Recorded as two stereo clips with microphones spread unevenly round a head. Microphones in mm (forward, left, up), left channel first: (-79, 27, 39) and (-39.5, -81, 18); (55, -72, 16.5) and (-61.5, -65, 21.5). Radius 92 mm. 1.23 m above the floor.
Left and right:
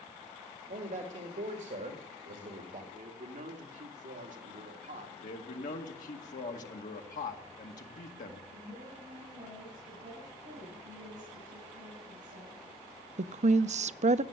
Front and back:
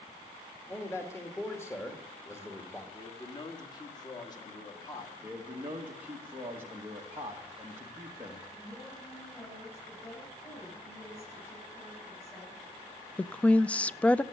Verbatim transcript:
Only that King Ford, sir, was the reply. They have been known to keep frogs under a pot. They have been known to keep frogs under a pot and to eat them. The more he knows, the better food he is to take care of himself. The queen spread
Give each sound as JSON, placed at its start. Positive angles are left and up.
{"t": 0.7, "sound": "a man speaking", "azimuth_deg": -70, "distance_m": 2.0}
{"t": 2.9, "sound": "a man speaking", "azimuth_deg": -55, "distance_m": 2.5}
{"t": 5.2, "sound": "a man speaking", "azimuth_deg": 100, "distance_m": 2.0}
{"t": 8.5, "sound": "a woman speaking", "azimuth_deg": -70, "distance_m": 8.5}
{"t": 13.2, "sound": "a woman speaking", "azimuth_deg": -85, "distance_m": 0.6}